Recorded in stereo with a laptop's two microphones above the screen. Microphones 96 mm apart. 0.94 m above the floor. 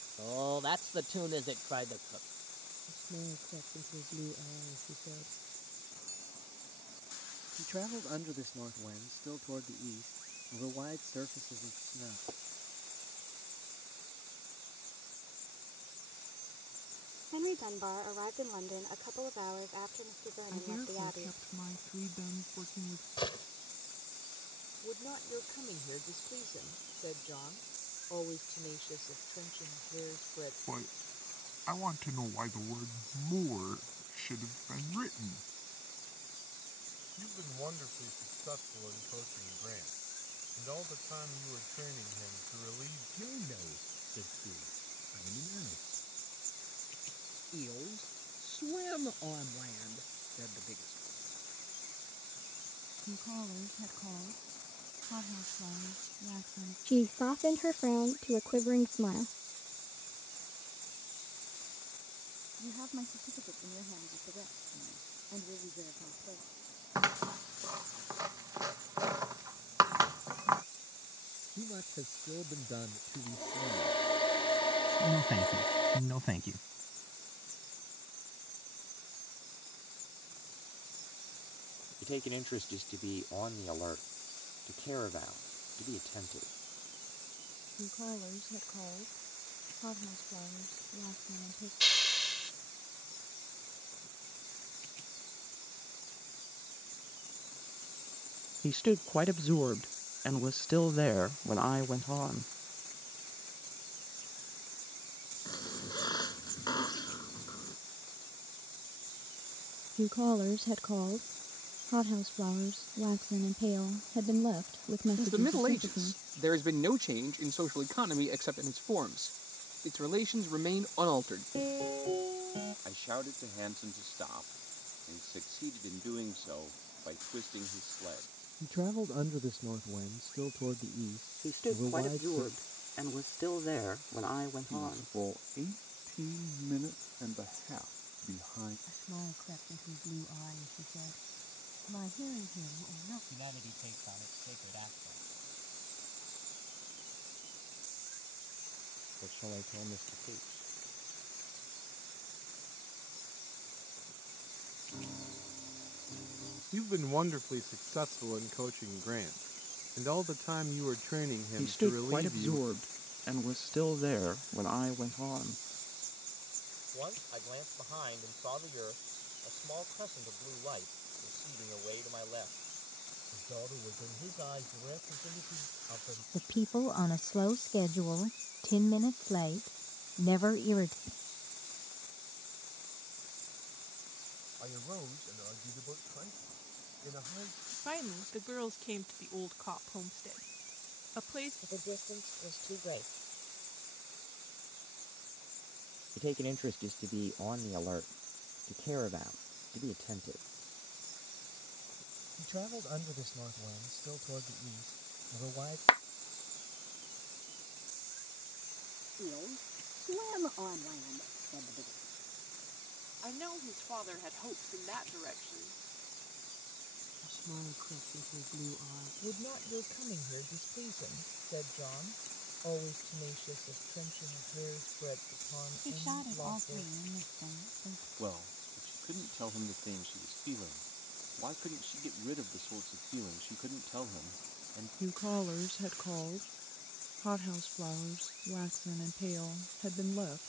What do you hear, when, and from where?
0.2 s a man speaking: 55° right (ahead or behind)
2.9 s a woman speaking: 75° right (ahead or behind)
6.1 s a chime: 30° right (ahead or behind)
7.6 s a man speaking: 25° right (ahead or behind)
12.3 s tapping: 75° right (ahead or behind)
17.3 s a woman speaking: 70° right (ahead or behind)
20.5 s a woman speaking: 25° left (ahead or behind)
23.2 s a gunshot: 60° left (ahead or behind)
24.8 s a woman speaking: 60° left (ahead or behind)
30.7 s a man speaking: 5° left (ahead or behind)
37.2 s a man speaking: 30° right (ahead or behind)
43.2 s a man speaking: 25° right (ahead or behind)
47.5 s a woman speaking: 5° left (ahead or behind)
53.1 s a woman speaking: 25° right (ahead or behind)
56.9 s a woman speaking: 15° left (ahead or behind)
62.6 s a woman speaking: 40° right (ahead or behind)
67.0 s scissors: 35° right (ahead or behind)
71.6 s a man speaking: 45° right (ahead or behind)
73.1 s a hair dryer: 60° left (ahead or behind)
75.0 s a man speaking: centre (ahead or behind)
82.0 s a man speaking: 75° left (ahead or behind)
87.8 s a woman speaking: 50° left (ahead or behind)
91.8 s a hiss: centre (ahead or behind)
98.6 s a woman speaking: 10° left (ahead or behind)
105.5 s a squeak: 45° left (ahead or behind)
110.0 s a woman speaking: 55° right (ahead or behind)
115.2 s a man speaking: 45° right (ahead or behind)
121.5 s a piano: 65° right (ahead or behind)
122.8 s a man speaking: 50° right (ahead or behind)
128.6 s a man speaking: 50° right (ahead or behind)
131.4 s a woman speaking: 25° left (ahead or behind)
134.7 s a man speaking: 25° right (ahead or behind)
138.9 s a woman speaking: 20° left (ahead or behind)
143.3 s a man speaking: 85° right
149.2 s a man speaking: 60° right (ahead or behind)
154.9 s a piano: 30° right (ahead or behind)
156.7 s a man speaking: 30° right (ahead or behind)
161.6 s a woman speaking: centre (ahead or behind)
166.9 s a man speaking: 70° right (ahead or behind)
173.3 s a man speaking: 65° right (ahead or behind)
176.3 s a woman speaking: 45° left (ahead or behind)
181.1 s a whoosh: 25° right (ahead or behind)
184.6 s a man speaking: 50° right (ahead or behind)
187.8 s a woman speaking: centre (ahead or behind)
191.6 s a woman speaking: 60° left (ahead or behind)
196.2 s a man speaking: 60° right (ahead or behind)
202.4 s a man speaking: 55° right (ahead or behind)
205.9 s a clap: 75° left (ahead or behind)
209.2 s a woman speaking: 45° right (ahead or behind)
213.2 s a woman speaking: 5° right (ahead or behind)
217.2 s a woman speaking: 50° right (ahead or behind)
219.2 s a woman speaking: 75° left (ahead or behind)
225.8 s a woman speaking: 70° right (ahead or behind)
228.2 s a man speaking: 65° right (ahead or behind)
235.0 s a woman speaking: 5° left (ahead or behind)